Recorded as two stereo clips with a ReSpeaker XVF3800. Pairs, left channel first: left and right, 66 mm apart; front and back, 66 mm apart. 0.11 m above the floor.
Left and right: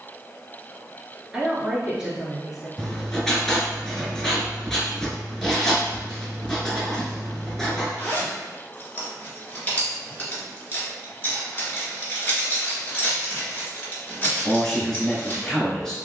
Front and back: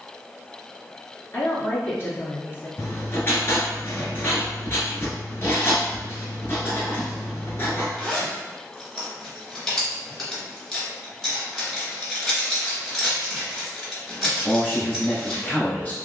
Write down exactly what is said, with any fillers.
I don't like it just on music. Or she has met with cowardice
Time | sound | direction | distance
1.3 | a woman speaking | 15° right | 1.3 m
2.8 | writing | 15° left | 1.1 m
8.0 | a zipper | 70° left | 1.6 m
14.4 | a man speaking | 25° left | 1.2 m